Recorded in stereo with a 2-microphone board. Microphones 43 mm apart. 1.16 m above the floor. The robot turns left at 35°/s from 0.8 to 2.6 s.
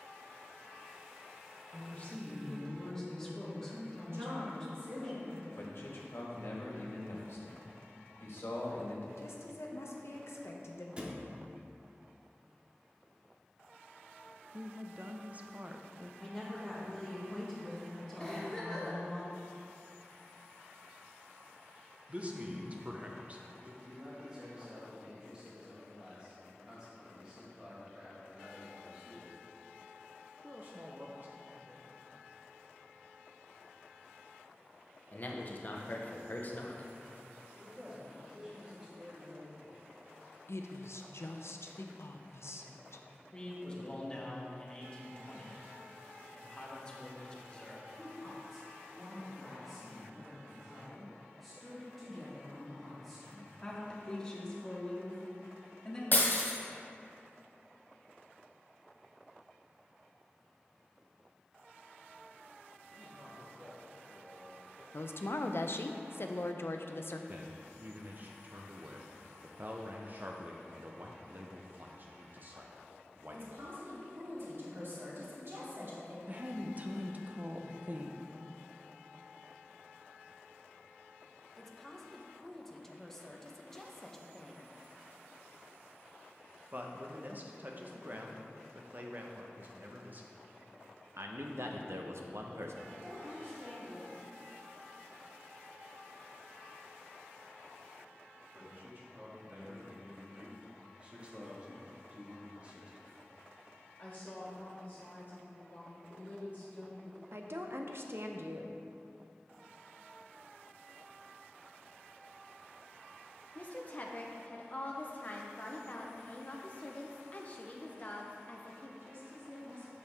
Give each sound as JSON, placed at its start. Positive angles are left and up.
{"t": 1.7, "sound": "a woman speaking", "azimuth_deg": 45, "distance_m": 1.7}
{"t": 4.1, "sound": "a woman speaking", "side_deg": -75, "distance_m": 2.5}
{"t": 5.6, "sound": "a man speaking", "side_deg": 60, "distance_m": 1.4}
{"t": 9.2, "sound": "a woman speaking", "side_deg": 70, "distance_m": 1.1}
{"t": 11.0, "sound": "a thud", "side_deg": -25, "distance_m": 0.9}
{"t": 14.5, "sound": "a woman speaking", "side_deg": -35, "distance_m": 0.5}
{"t": 16.2, "sound": "a woman speaking", "side_deg": -5, "distance_m": 1.8}
{"t": 18.2, "sound": "a giggle", "side_deg": 15, "distance_m": 1.6}
{"t": 22.1, "sound": "a man speaking", "side_deg": -30, "distance_m": 0.9}
{"t": 23.8, "sound": "a man speaking", "side_deg": -20, "distance_m": 2.0}
{"t": 30.4, "sound": "a man speaking", "side_deg": -45, "distance_m": 0.7}
{"t": 35.1, "sound": "a man speaking", "side_deg": 40, "distance_m": 0.9}
{"t": 37.5, "sound": "a man speaking", "side_deg": -20, "distance_m": 2.5}
{"t": 40.5, "sound": "a woman speaking", "side_deg": 70, "distance_m": 0.6}
{"t": 43.3, "sound": "a man speaking", "side_deg": 20, "distance_m": 1.4}
{"t": 48.0, "sound": "a woman speaking", "side_deg": 0, "distance_m": 2.5}
{"t": 53.6, "sound": "a woman speaking", "side_deg": 10, "distance_m": 1.8}
{"t": 56.1, "sound": "breaking glass", "side_deg": 45, "distance_m": 1.8}
{"t": 62.9, "sound": "a man speaking", "side_deg": -40, "distance_m": 1.2}
{"t": 64.9, "sound": "a woman speaking", "side_deg": 60, "distance_m": 0.5}
{"t": 67.3, "sound": "a man speaking", "side_deg": -45, "distance_m": 0.5}
{"t": 73.3, "sound": "a woman speaking", "side_deg": -55, "distance_m": 2.5}
{"t": 76.3, "sound": "a woman speaking", "side_deg": -35, "distance_m": 0.6}
{"t": 81.6, "sound": "a woman speaking", "side_deg": 10, "distance_m": 0.8}
{"t": 86.7, "sound": "a man speaking", "side_deg": -40, "distance_m": 0.9}
{"t": 91.2, "sound": "a man speaking", "side_deg": -70, "distance_m": 0.7}
{"t": 92.8, "sound": "a woman speaking", "side_deg": -70, "distance_m": 3.0}
{"t": 98.5, "sound": "a man speaking", "side_deg": -45, "distance_m": 2.0}
{"t": 100.3, "sound": "a man speaking", "side_deg": -25, "distance_m": 1.5}
{"t": 104.0, "sound": "a woman speaking", "side_deg": 35, "distance_m": 1.6}
{"t": 107.3, "sound": "a woman speaking", "side_deg": -60, "distance_m": 0.7}
{"t": 113.5, "sound": "a woman speaking", "side_deg": 35, "distance_m": 0.7}
{"t": 119.0, "sound": "a woman speaking", "side_deg": -65, "distance_m": 2.0}